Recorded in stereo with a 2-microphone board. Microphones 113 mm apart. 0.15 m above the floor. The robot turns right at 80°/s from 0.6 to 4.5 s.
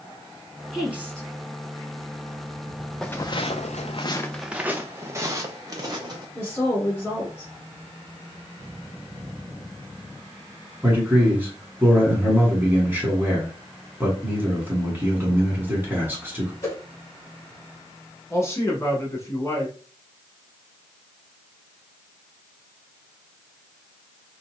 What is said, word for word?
Haste. The soul exalts. By degrees, Laura and her mother began to show wear, but neither of them would yield a minute of their tasks to her. I'll see about it if you like.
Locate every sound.
0.7 s a woman speaking: 175° right, 1.7 m; by 1.3 s 130° right, 1.7 m
3.0 s footsteps: 5° left (ahead or behind), 0.7 m; by 6.2 s 40° right (ahead or behind), 1.5 m
6.3 s a woman speaking: 20° left (ahead or behind), 1.9 m
10.8 s a man speaking: 20° right (ahead or behind), 1.5 m
16.6 s a whoosh: 30° left (ahead or behind), 2 m
18.3 s a man speaking: 25° left (ahead or behind), 1.1 m